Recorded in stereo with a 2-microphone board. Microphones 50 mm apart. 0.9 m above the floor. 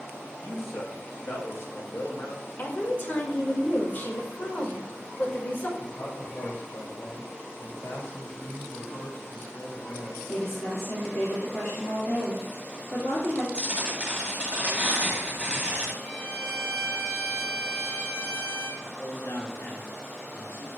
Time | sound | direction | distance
0.4 | a man speaking | 55° left (ahead or behind) | 1.4 m
2.6 | a woman speaking | 40° left (ahead or behind) | 1.5 m
5.8 | a man speaking | 70° left (ahead or behind) | 3.5 m
10.3 | a woman speaking | 60° left (ahead or behind) | 1.9 m
13.5 | tearing paper | 25° right (ahead or behind) | 1.9 m
16.0 | a violin | 55° left (ahead or behind) | 1.9 m
18.8 | a man speaking | 50° left (ahead or behind) | 3.5 m